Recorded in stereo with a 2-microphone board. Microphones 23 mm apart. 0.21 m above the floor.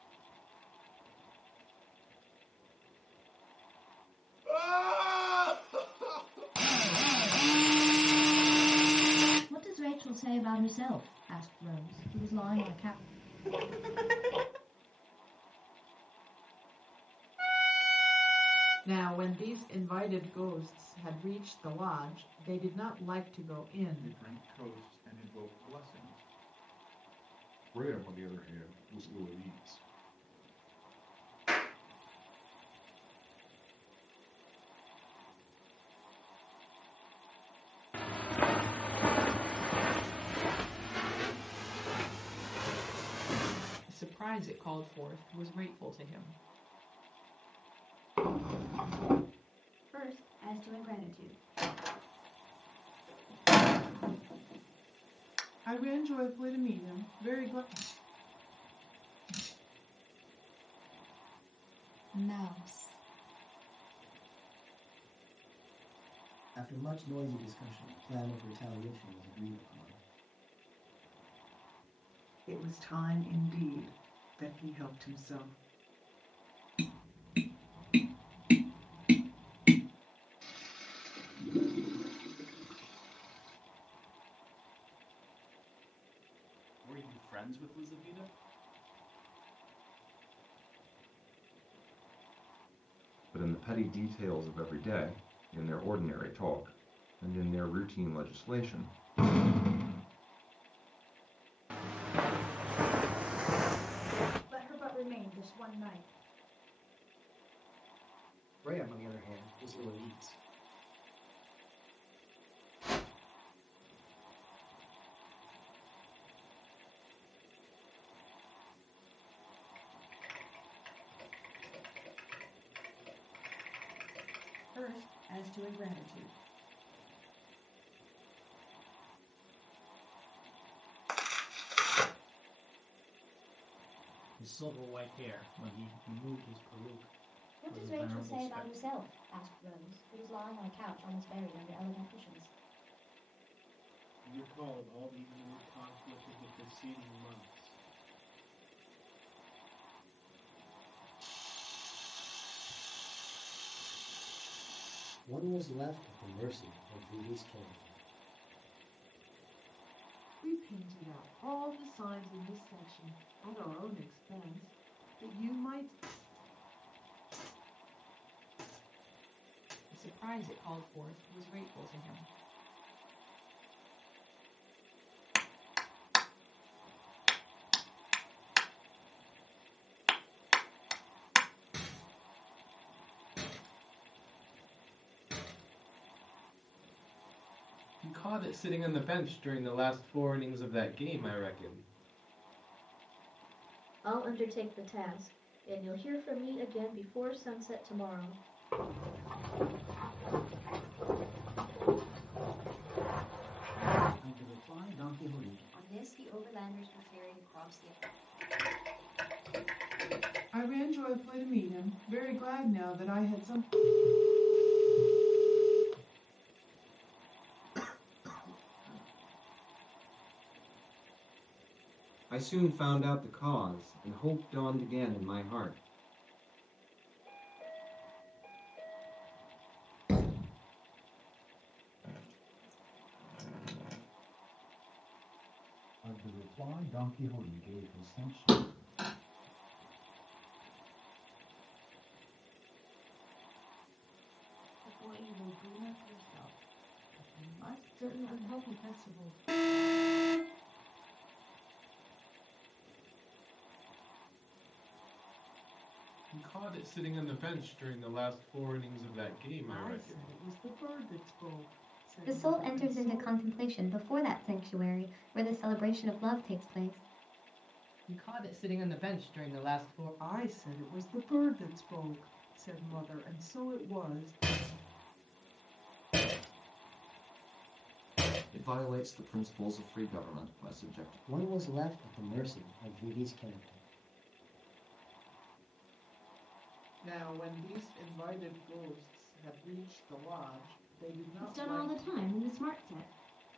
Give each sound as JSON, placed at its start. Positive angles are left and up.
{"t": 4.5, "sound": "crying", "side_deg": -35, "distance_m": 1.2}
{"t": 6.5, "sound": "a drill", "side_deg": -45, "distance_m": 0.8}
{"t": 9.5, "sound": "a woman speaking", "side_deg": 40, "distance_m": 2.5}
{"t": 11.9, "sound": "ticking", "side_deg": 10, "distance_m": 0.9}
{"t": 13.4, "sound": "laughter", "side_deg": -20, "distance_m": 1.0}
{"t": 17.4, "sound": "a trumpet", "side_deg": -45, "distance_m": 1.3}
{"t": 18.9, "sound": "a woman speaking", "side_deg": -50, "distance_m": 1.7}
{"t": 24.0, "sound": "a man speaking", "side_deg": -15, "distance_m": 1.6}
{"t": 27.7, "sound": "a man speaking", "side_deg": -10, "distance_m": 1.0}
{"t": 31.5, "sound": "a clap", "side_deg": -20, "distance_m": 2.5}
{"t": 37.9, "sound": "footsteps", "side_deg": 60, "distance_m": 0.9}
{"t": 43.9, "sound": "a woman speaking", "side_deg": -25, "distance_m": 1.3}
{"t": 48.2, "sound": "breathing", "side_deg": -50, "distance_m": 1.1}
{"t": 49.9, "sound": "a woman speaking", "side_deg": -50, "distance_m": 1.8}
{"t": 51.6, "sound": "a door slam", "side_deg": -15, "distance_m": 0.8}
{"t": 55.6, "sound": "a woman speaking", "side_deg": 0, "distance_m": 1.0}
{"t": 57.7, "sound": "dripping", "side_deg": -25, "distance_m": 1.1}
{"t": 62.1, "sound": "a woman speaking", "side_deg": -25, "distance_m": 1.7}
{"t": 66.5, "sound": "a man speaking", "side_deg": 0, "distance_m": 1.7}
{"t": 72.5, "sound": "a woman speaking", "side_deg": -40, "distance_m": 3.5}
{"t": 76.8, "sound": "tapping", "side_deg": -80, "distance_m": 0.9}
{"t": 80.4, "sound": "a toilet flushing", "side_deg": 20, "distance_m": 1.6}
{"t": 86.8, "sound": "a man speaking", "side_deg": 5, "distance_m": 1.3}
{"t": 93.3, "sound": "a man speaking", "side_deg": 40, "distance_m": 1.7}
{"t": 99.2, "sound": "an explosion", "side_deg": 45, "distance_m": 0.6}
{"t": 101.7, "sound": "footsteps", "side_deg": -70, "distance_m": 1.1}
{"t": 104.5, "sound": "a woman speaking", "side_deg": -55, "distance_m": 2.0}
{"t": 108.6, "sound": "a man speaking", "side_deg": 30, "distance_m": 1.7}
{"t": 112.8, "sound": "a whoosh", "side_deg": -25, "distance_m": 2.5}
{"t": 119.8, "sound": "typing on a keyboard", "side_deg": -45, "distance_m": 2.0}
{"t": 124.8, "sound": "a woman speaking", "side_deg": -5, "distance_m": 1.2}
{"t": 131.1, "sound": "tearing paper", "side_deg": 0, "distance_m": 0.9}
{"t": 134.4, "sound": "a man speaking", "side_deg": -35, "distance_m": 2.0}
{"t": 137.6, "sound": "a woman speaking", "side_deg": -40, "distance_m": 3.5}
{"t": 144.2, "sound": "a man speaking", "side_deg": -45, "distance_m": 3.5}
{"t": 151.2, "sound": "a camera shutter", "side_deg": -20, "distance_m": 3.0}
{"t": 155.3, "sound": "a man speaking", "side_deg": -10, "distance_m": 3.0}
{"t": 160.4, "sound": "a woman speaking", "side_deg": 35, "distance_m": 1.2}
{"t": 166.0, "sound": "a dropped coin", "side_deg": -20, "distance_m": 2.5}
{"t": 169.9, "sound": "a woman speaking", "side_deg": 25, "distance_m": 1.7}
{"t": 175.3, "sound": "a clap", "side_deg": 15, "distance_m": 0.8}
{"t": 181.7, "sound": "a rattle", "side_deg": -35, "distance_m": 1.0}
{"t": 188.0, "sound": "a man speaking", "side_deg": 0, "distance_m": 1.1}
{"t": 194.0, "sound": "a woman speaking", "side_deg": -40, "distance_m": 2.5}
{"t": 198.7, "sound": "breathing", "side_deg": -60, "distance_m": 2.0}
{"t": 204.2, "sound": "a man speaking", "side_deg": -5, "distance_m": 2.0}
{"t": 205.7, "sound": "a woman speaking", "side_deg": 5, "distance_m": 1.6}
{"t": 208.0, "sound": "typing on a keyboard", "side_deg": -35, "distance_m": 3.0}
{"t": 210.5, "sound": "a woman speaking", "side_deg": 20, "distance_m": 1.6}
{"t": 213.7, "sound": "a phone ringing", "side_deg": 0, "distance_m": 1.4}
{"t": 217.8, "sound": "a cough", "side_deg": 0, "distance_m": 3.0}
{"t": 222.3, "sound": "a man speaking", "side_deg": -30, "distance_m": 1.9}
{"t": 227.2, "sound": "a chime", "side_deg": -40, "distance_m": 3.5}
{"t": 230.1, "sound": "a thud", "side_deg": -50, "distance_m": 1.5}
{"t": 232.0, "sound": "dripping", "side_deg": -15, "distance_m": 3.0}
{"t": 236.0, "sound": "a man speaking", "side_deg": -25, "distance_m": 3.0}
{"t": 238.5, "sound": "a thud", "side_deg": -35, "distance_m": 2.5}
{"t": 244.8, "sound": "a woman speaking", "side_deg": 40, "distance_m": 1.3}
{"t": 248.0, "sound": "a woman speaking", "side_deg": -25, "distance_m": 1.5}
{"t": 249.5, "sound": "an alarm", "side_deg": -15, "distance_m": 1.1}
{"t": 256.3, "sound": "a man speaking", "side_deg": -5, "distance_m": 1.4}
{"t": 259.7, "sound": "a woman speaking", "side_deg": 35, "distance_m": 1.3}
{"t": 262.3, "sound": "a woman speaking", "side_deg": -30, "distance_m": 1.2}
{"t": 268.1, "sound": "a man speaking", "side_deg": -5, "distance_m": 1.0}
{"t": 270.2, "sound": "a woman speaking", "side_deg": -15, "distance_m": 1.1}
{"t": 274.4, "sound": "a rattle", "side_deg": 35, "distance_m": 1.8}
{"t": 278.5, "sound": "a man speaking", "side_deg": 10, "distance_m": 2.0}
{"t": 281.3, "sound": "a man speaking", "side_deg": 0, "distance_m": 1.0}
{"t": 287.0, "sound": "a woman speaking", "side_deg": -25, "distance_m": 2.5}
{"t": 291.4, "sound": "a woman speaking", "side_deg": 5, "distance_m": 2.0}